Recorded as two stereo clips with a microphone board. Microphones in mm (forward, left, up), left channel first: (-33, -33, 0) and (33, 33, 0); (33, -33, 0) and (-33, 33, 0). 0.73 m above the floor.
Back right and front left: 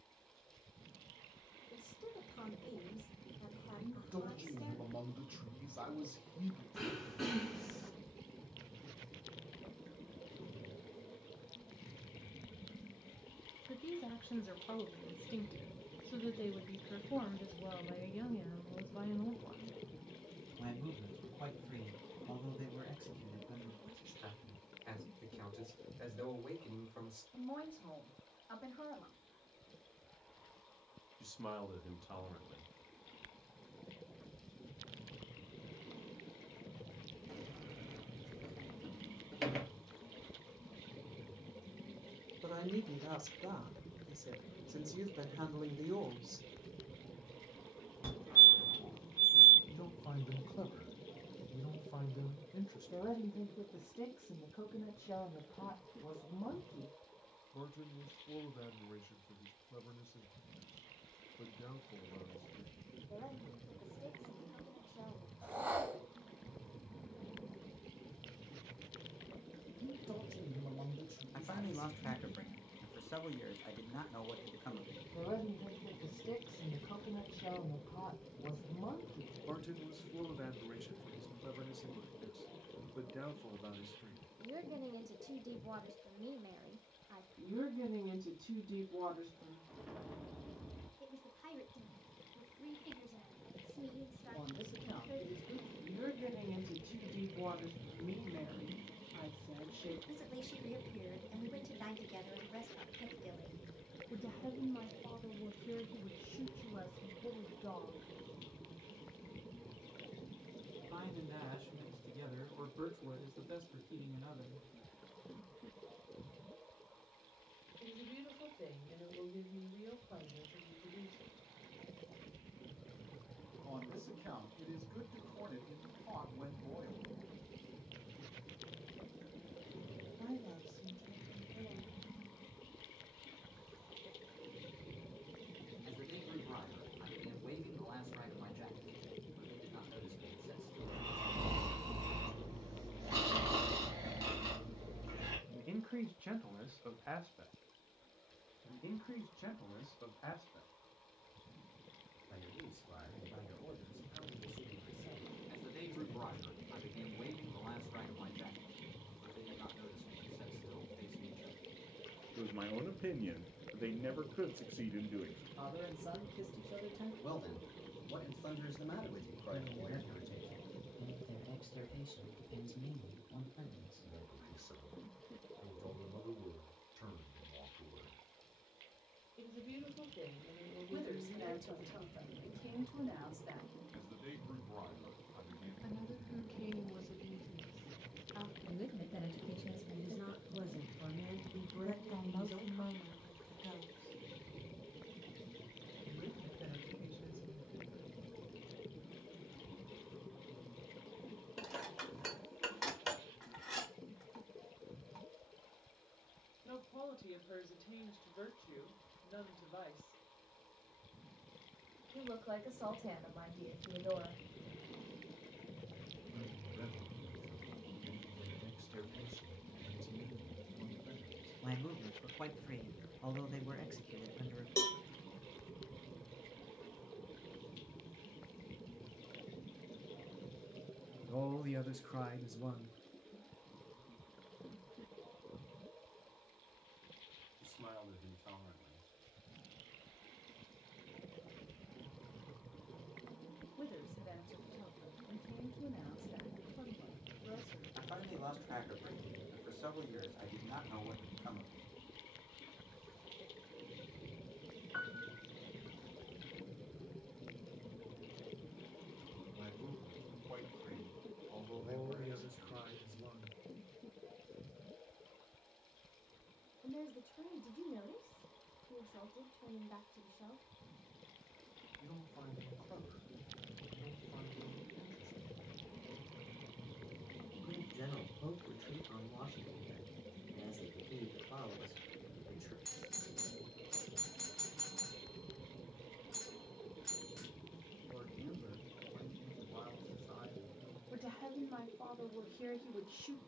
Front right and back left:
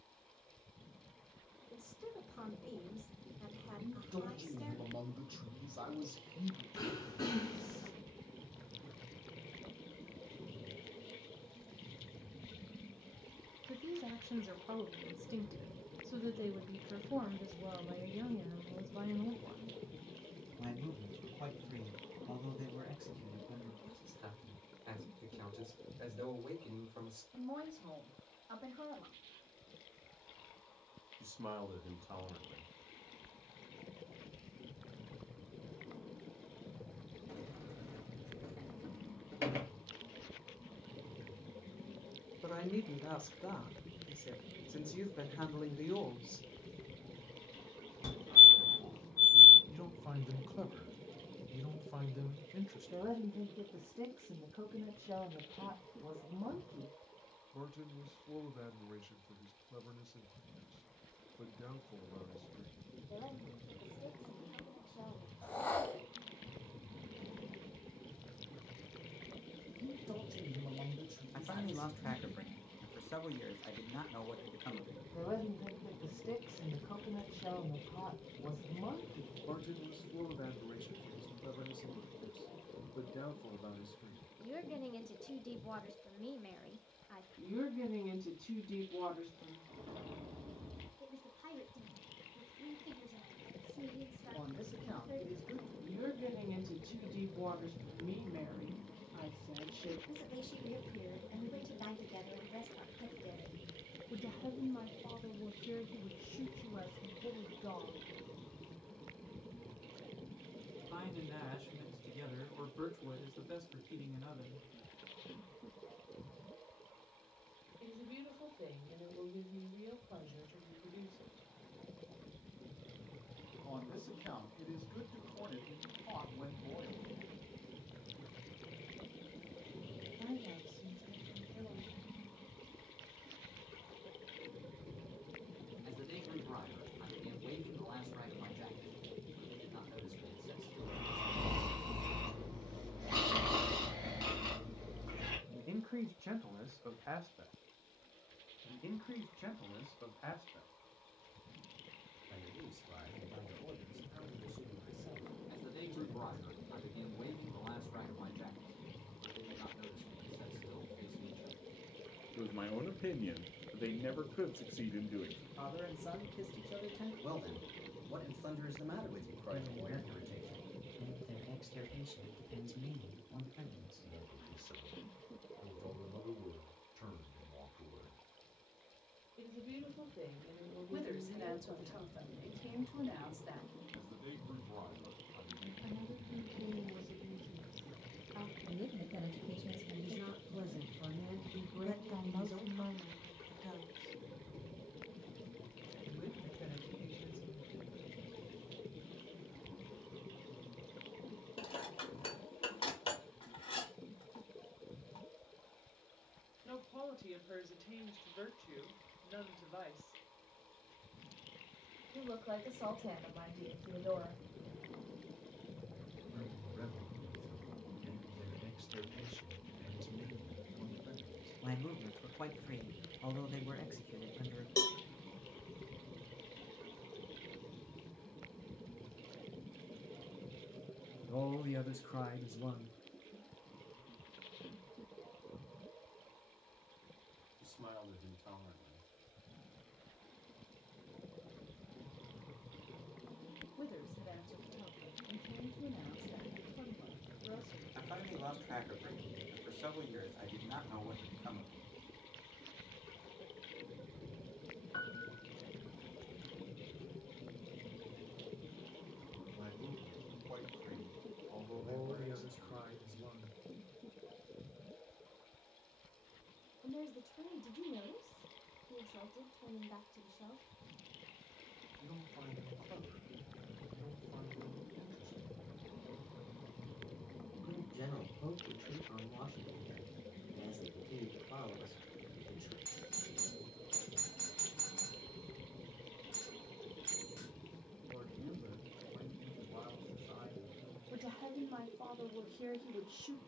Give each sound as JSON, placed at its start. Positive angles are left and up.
{"t": 1.7, "sound": "a woman speaking", "azimuth_deg": -125, "distance_m": 1.6}
{"t": 3.8, "sound": "a man speaking", "azimuth_deg": 115, "distance_m": 1.3}
{"t": 6.7, "sound": "throat clearing", "azimuth_deg": -45, "distance_m": 0.9}
{"t": 13.7, "sound": "a woman speaking", "azimuth_deg": 165, "distance_m": 0.7}
{"t": 20.6, "sound": "a man speaking", "azimuth_deg": 115, "distance_m": 2.5}
{"t": 23.8, "sound": "a man speaking", "azimuth_deg": 125, "distance_m": 2.5}
{"t": 27.3, "sound": "a woman speaking", "azimuth_deg": 160, "distance_m": 1.6}
{"t": 31.2, "sound": "a man speaking", "azimuth_deg": 140, "distance_m": 0.8}
{"t": 37.3, "sound": "a sliding door", "azimuth_deg": 140, "distance_m": 1.1}
{"t": 42.4, "sound": "a woman speaking", "azimuth_deg": 25, "distance_m": 0.8}
{"t": 48.0, "sound": "a fire alarm", "azimuth_deg": 105, "distance_m": 1.9}
{"t": 49.7, "sound": "a man speaking", "azimuth_deg": -140, "distance_m": 0.8}
{"t": 52.9, "sound": "a woman speaking", "azimuth_deg": 180, "distance_m": 0.8}
{"t": 57.5, "sound": "a man speaking", "azimuth_deg": -145, "distance_m": 0.6}
{"t": 63.1, "sound": "a woman speaking", "azimuth_deg": -80, "distance_m": 1.0}
{"t": 65.4, "sound": "a whoosh", "azimuth_deg": 0, "distance_m": 0.5}
{"t": 69.8, "sound": "a man speaking", "azimuth_deg": 95, "distance_m": 2.5}
{"t": 71.3, "sound": "a man speaking", "azimuth_deg": -95, "distance_m": 0.6}
{"t": 75.1, "sound": "a woman speaking", "azimuth_deg": -105, "distance_m": 1.4}
{"t": 79.5, "sound": "a man speaking", "azimuth_deg": -45, "distance_m": 0.7}
{"t": 84.4, "sound": "a woman speaking", "azimuth_deg": 35, "distance_m": 0.5}
{"t": 87.4, "sound": "a woman speaking", "azimuth_deg": 40, "distance_m": 1.2}
{"t": 89.7, "sound": "an explosion", "azimuth_deg": 125, "distance_m": 0.6}
{"t": 91.0, "sound": "a woman speaking", "azimuth_deg": 130, "distance_m": 1.1}
{"t": 94.3, "sound": "a man speaking", "azimuth_deg": -120, "distance_m": 1.0}
{"t": 95.8, "sound": "a woman speaking", "azimuth_deg": 115, "distance_m": 1.4}
{"t": 100.1, "sound": "a woman speaking", "azimuth_deg": -45, "distance_m": 1.2}
{"t": 104.1, "sound": "a woman speaking", "azimuth_deg": -90, "distance_m": 0.6}
{"t": 110.9, "sound": "a man speaking", "azimuth_deg": 60, "distance_m": 1.4}
{"t": 117.8, "sound": "a woman speaking", "azimuth_deg": 130, "distance_m": 2.5}
{"t": 123.7, "sound": "a man speaking", "azimuth_deg": 10, "distance_m": 1.2}
{"t": 130.2, "sound": "a woman speaking", "azimuth_deg": 85, "distance_m": 1.6}
{"t": 135.8, "sound": "a man speaking", "azimuth_deg": 100, "distance_m": 1.7}
{"t": 140.8, "sound": "snoring", "azimuth_deg": 90, "distance_m": 1.7}
{"t": 145.5, "sound": "a man speaking", "azimuth_deg": 105, "distance_m": 0.6}
{"t": 148.6, "sound": "a man speaking", "azimuth_deg": -105, "distance_m": 1.0}
{"t": 152.3, "sound": "a man speaking", "azimuth_deg": 170, "distance_m": 1.3}
{"t": 155.5, "sound": "a man speaking", "azimuth_deg": -60, "distance_m": 1.1}
{"t": 162.4, "sound": "a man speaking", "azimuth_deg": 0, "distance_m": 0.6}
{"t": 165.6, "sound": "a man speaking", "azimuth_deg": 40, "distance_m": 0.7}
{"t": 167.2, "sound": "a man speaking", "azimuth_deg": -175, "distance_m": 1.1}
{"t": 169.5, "sound": "a man speaking", "azimuth_deg": -135, "distance_m": 1.7}
{"t": 174.0, "sound": "a man speaking", "azimuth_deg": 90, "distance_m": 1.9}
{"t": 179.4, "sound": "a woman speaking", "azimuth_deg": 130, "distance_m": 1.6}
{"t": 180.9, "sound": "a woman speaking", "azimuth_deg": 85, "distance_m": 1.7}
{"t": 183.9, "sound": "a man speaking", "azimuth_deg": 120, "distance_m": 1.3}
{"t": 185.8, "sound": "a woman speaking", "azimuth_deg": 140, "distance_m": 0.7}
{"t": 188.6, "sound": "a woman speaking", "azimuth_deg": 145, "distance_m": 0.7}
{"t": 189.9, "sound": "a woman speaking", "azimuth_deg": 110, "distance_m": 2.0}
{"t": 191.8, "sound": "a woman speaking", "azimuth_deg": -140, "distance_m": 0.7}
{"t": 196.0, "sound": "a woman speaking", "azimuth_deg": -5, "distance_m": 1.1}
{"t": 201.6, "sound": "dishes clattering", "azimuth_deg": -50, "distance_m": 0.9}
{"t": 206.7, "sound": "a woman speaking", "azimuth_deg": -135, "distance_m": 1.2}
{"t": 212.1, "sound": "a woman speaking", "azimuth_deg": 95, "distance_m": 2.0}
{"t": 216.3, "sound": "a man speaking", "azimuth_deg": 55, "distance_m": 1.1}
{"t": 221.6, "sound": "a man speaking", "azimuth_deg": -75, "distance_m": 0.6}
{"t": 224.8, "sound": "a cowbell", "azimuth_deg": -90, "distance_m": 0.7}
{"t": 231.2, "sound": "a man speaking", "azimuth_deg": -40, "distance_m": 0.5}
{"t": 237.6, "sound": "a man speaking", "azimuth_deg": 110, "distance_m": 1.5}
{"t": 243.8, "sound": "a woman speaking", "azimuth_deg": -80, "distance_m": 0.6}
{"t": 247.9, "sound": "a man speaking", "azimuth_deg": 85, "distance_m": 1.9}
{"t": 254.9, "sound": "a piano", "azimuth_deg": -30, "distance_m": 0.7}
{"t": 259.6, "sound": "a man speaking", "azimuth_deg": 115, "distance_m": 1.8}
{"t": 261.8, "sound": "a man speaking", "azimuth_deg": 110, "distance_m": 2.0}
{"t": 266.8, "sound": "a woman speaking", "azimuth_deg": -75, "distance_m": 1.0}
{"t": 272.0, "sound": "a man speaking", "azimuth_deg": 170, "distance_m": 1.4}
{"t": 277.6, "sound": "a man speaking", "azimuth_deg": -85, "distance_m": 1.1}
{"t": 282.9, "sound": "a doorbell", "azimuth_deg": -55, "distance_m": 1.1}
{"t": 288.1, "sound": "a man speaking", "azimuth_deg": 115, "distance_m": 1.9}
{"t": 291.1, "sound": "a woman speaking", "azimuth_deg": 115, "distance_m": 2.0}